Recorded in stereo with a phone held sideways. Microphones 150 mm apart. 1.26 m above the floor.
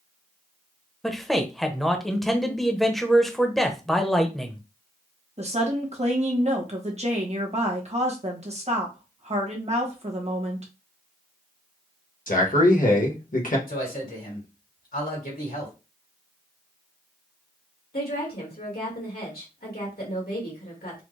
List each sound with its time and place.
1.0 s a man speaking: centre (ahead or behind), 0.7 m
5.4 s a woman speaking: 45° right (ahead or behind), 1.1 m
12.3 s a man speaking: 65° left (ahead or behind), 1.2 m
13.7 s a man speaking: 70° left (ahead or behind), 2 m
17.9 s a woman speaking: 80° left, 1.8 m